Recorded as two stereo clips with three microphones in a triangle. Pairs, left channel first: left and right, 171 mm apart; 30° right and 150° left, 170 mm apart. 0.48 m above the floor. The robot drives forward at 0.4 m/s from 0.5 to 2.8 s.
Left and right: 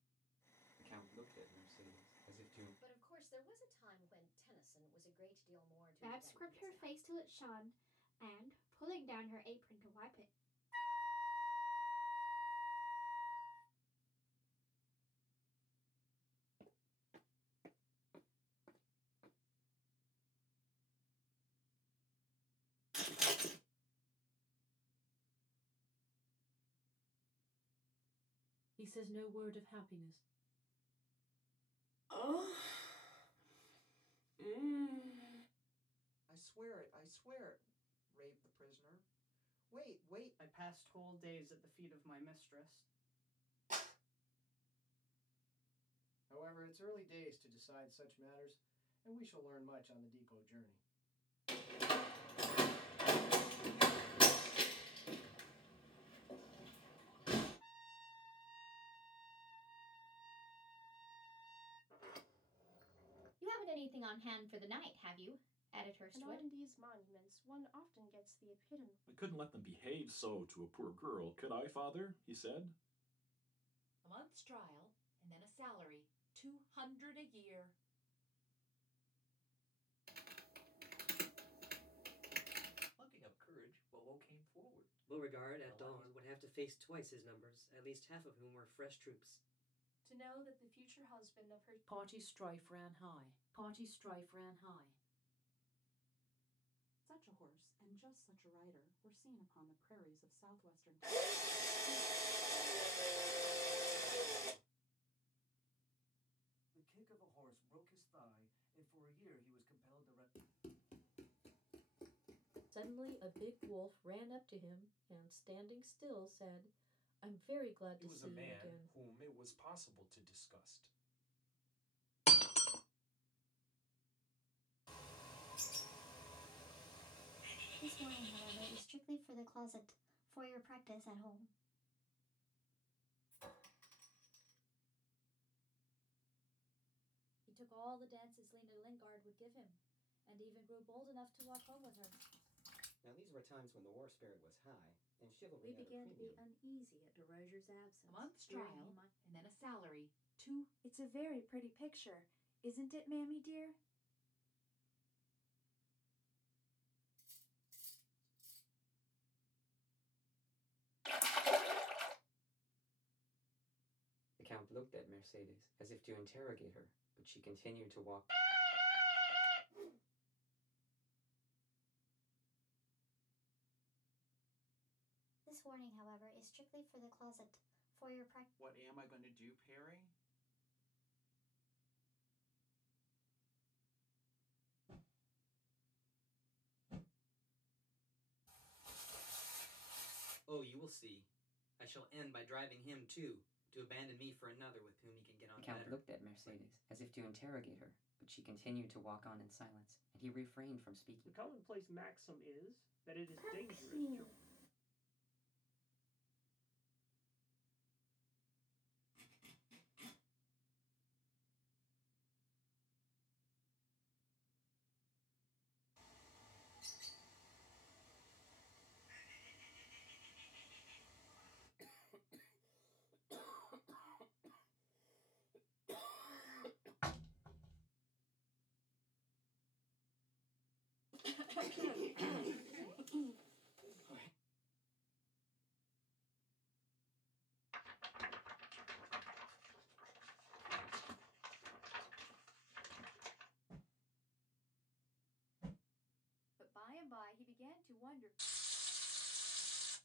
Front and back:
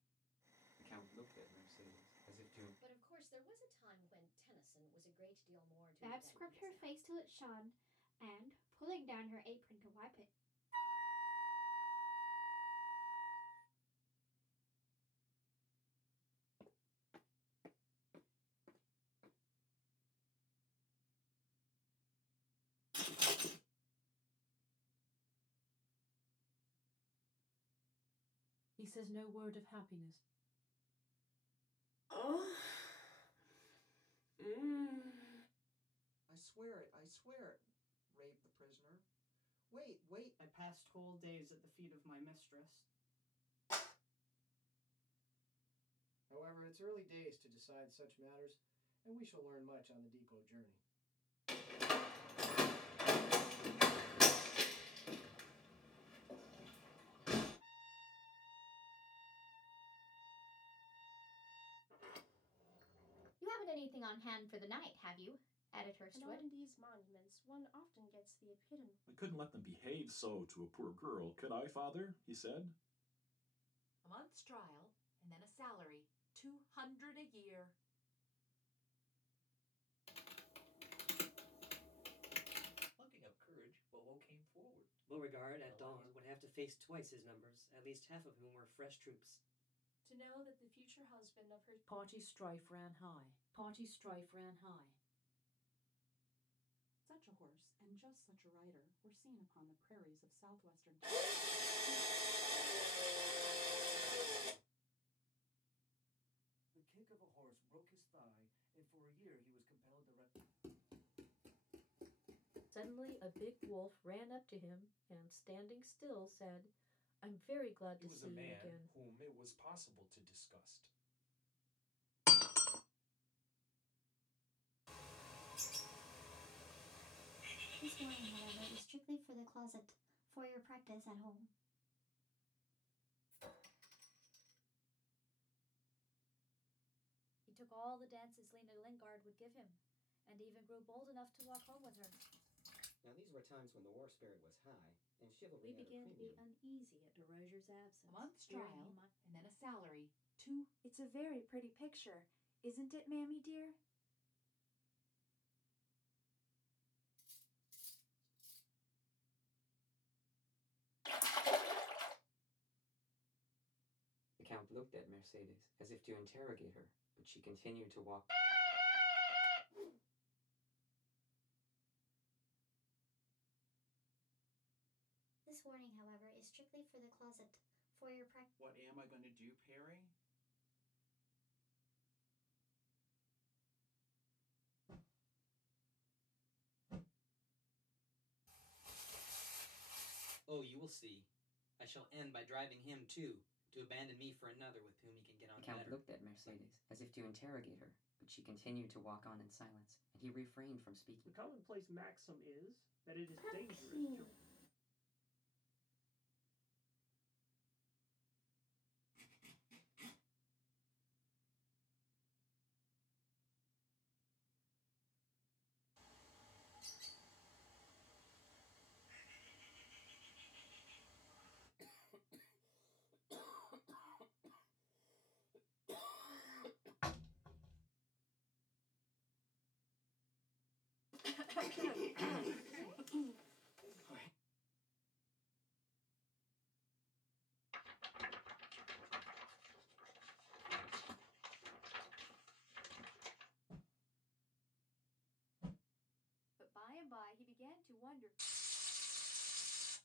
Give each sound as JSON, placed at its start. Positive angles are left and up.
{"t": 0.8, "sound": "a man speaking", "azimuth_deg": -55, "distance_m": 1.5}
{"t": 2.8, "sound": "a woman speaking", "azimuth_deg": 165, "distance_m": 1.6}
{"t": 6.0, "sound": "a woman speaking", "azimuth_deg": 155, "distance_m": 1.2}
{"t": 10.7, "sound": "a flute", "azimuth_deg": 165, "distance_m": 2.5}
{"t": 16.6, "sound": "footsteps", "azimuth_deg": -95, "distance_m": 1.0}
{"t": 22.9, "sound": "scissors", "azimuth_deg": -175, "distance_m": 1.0}
{"t": 28.8, "sound": "a woman speaking", "azimuth_deg": -155, "distance_m": 0.9}
{"t": 32.1, "sound": "laughter", "azimuth_deg": 20, "distance_m": 0.9}
{"t": 36.3, "sound": "a woman speaking", "azimuth_deg": -165, "distance_m": 2.0}
{"t": 40.4, "sound": "a man speaking", "azimuth_deg": 175, "distance_m": 1.9}
{"t": 43.7, "sound": "a clap", "azimuth_deg": -100, "distance_m": 1.4}
{"t": 46.3, "sound": "a man speaking", "azimuth_deg": 140, "distance_m": 1.7}
{"t": 51.5, "sound": "a door slam", "azimuth_deg": 55, "distance_m": 0.8}
{"t": 57.6, "sound": "a trumpet", "azimuth_deg": -175, "distance_m": 1.7}
{"t": 61.9, "sound": "a sliding door", "azimuth_deg": 155, "distance_m": 1.1}
{"t": 63.4, "sound": "a woman speaking", "azimuth_deg": -80, "distance_m": 0.8}
{"t": 66.1, "sound": "a woman speaking", "azimuth_deg": -10, "distance_m": 0.8}
{"t": 69.1, "sound": "a man speaking", "azimuth_deg": -155, "distance_m": 0.7}
{"t": 74.0, "sound": "a woman speaking", "azimuth_deg": -90, "distance_m": 1.4}
{"t": 80.1, "sound": "typing on a keyboard", "azimuth_deg": -80, "distance_m": 0.5}
{"t": 83.0, "sound": "a man speaking", "azimuth_deg": 180, "distance_m": 2.0}
{"t": 85.1, "sound": "a man speaking", "azimuth_deg": 135, "distance_m": 1.8}
{"t": 90.0, "sound": "a woman speaking", "azimuth_deg": -175, "distance_m": 2.5}
{"t": 91.9, "sound": "a woman speaking", "azimuth_deg": -5, "distance_m": 0.7}
{"t": 93.5, "sound": "a woman speaking", "azimuth_deg": -165, "distance_m": 2.0}
{"t": 97.1, "sound": "a woman speaking", "azimuth_deg": 155, "distance_m": 1.2}
{"t": 101.0, "sound": "a drill", "azimuth_deg": 140, "distance_m": 1.0}
{"t": 106.7, "sound": "a man speaking", "azimuth_deg": 180, "distance_m": 2.5}
{"t": 110.3, "sound": "running footsteps", "azimuth_deg": 65, "distance_m": 0.7}
{"t": 112.7, "sound": "a woman speaking", "azimuth_deg": -100, "distance_m": 0.8}
{"t": 118.0, "sound": "a man speaking", "azimuth_deg": 180, "distance_m": 2.0}
{"t": 122.3, "sound": "breaking glass", "azimuth_deg": 40, "distance_m": 0.5}
{"t": 124.9, "sound": "a bird", "azimuth_deg": 60, "distance_m": 0.9}
{"t": 127.8, "sound": "a woman speaking", "azimuth_deg": 175, "distance_m": 1.0}
{"t": 133.3, "sound": "a clink", "azimuth_deg": 165, "distance_m": 2.0}
{"t": 137.5, "sound": "a woman speaking", "azimuth_deg": -120, "distance_m": 0.8}
{"t": 141.4, "sound": "dripping", "azimuth_deg": 170, "distance_m": 2.0}
{"t": 143.0, "sound": "a man speaking", "azimuth_deg": 155, "distance_m": 1.6}
{"t": 145.6, "sound": "a woman speaking", "azimuth_deg": 155, "distance_m": 0.9}
{"t": 148.1, "sound": "a woman speaking", "azimuth_deg": -170, "distance_m": 2.5}
{"t": 150.8, "sound": "a woman speaking", "azimuth_deg": 30, "distance_m": 0.7}
{"t": 157.2, "sound": "cutlery clinking", "azimuth_deg": -160, "distance_m": 1.1}
{"t": 161.1, "sound": "a splash", "azimuth_deg": 5, "distance_m": 0.7}
{"t": 164.4, "sound": "a man speaking", "azimuth_deg": 165, "distance_m": 1.7}
{"t": 168.3, "sound": "a scream", "azimuth_deg": -155, "distance_m": 1.7}
{"t": 169.7, "sound": "a whoosh", "azimuth_deg": -155, "distance_m": 1.2}
{"t": 175.5, "sound": "a woman speaking", "azimuth_deg": 155, "distance_m": 1.4}
{"t": 178.6, "sound": "a woman speaking", "azimuth_deg": 170, "distance_m": 1.2}
{"t": 184.9, "sound": "a whoosh", "azimuth_deg": -140, "distance_m": 1.0}
{"t": 188.5, "sound": "crumpling", "azimuth_deg": 150, "distance_m": 2.5}
{"t": 190.5, "sound": "a man speaking", "azimuth_deg": 165, "distance_m": 1.8}
{"t": 195.6, "sound": "a man speaking", "azimuth_deg": 0, "distance_m": 0.8}
{"t": 201.2, "sound": "a man speaking", "azimuth_deg": 160, "distance_m": 0.7}
{"t": 203.3, "sound": "a child speaking", "azimuth_deg": -30, "distance_m": 0.6}
{"t": 209.2, "sound": "a zipper", "azimuth_deg": 140, "distance_m": 1.8}
{"t": 216.0, "sound": "a bird", "azimuth_deg": -170, "distance_m": 2.0}
{"t": 221.8, "sound": "a cough", "azimuth_deg": 165, "distance_m": 1.2}
{"t": 227.0, "sound": "knocking", "azimuth_deg": 40, "distance_m": 1.1}
{"t": 231.1, "sound": "throat clearing", "azimuth_deg": -115, "distance_m": 0.6}
{"t": 237.7, "sound": "a rattle", "azimuth_deg": -170, "distance_m": 2.0}
{"t": 243.7, "sound": "a whoosh", "azimuth_deg": -155, "distance_m": 1.5}
{"t": 246.6, "sound": "a woman speaking", "azimuth_deg": 30, "distance_m": 0.8}
{"t": 248.4, "sound": "frying", "azimuth_deg": 145, "distance_m": 2.5}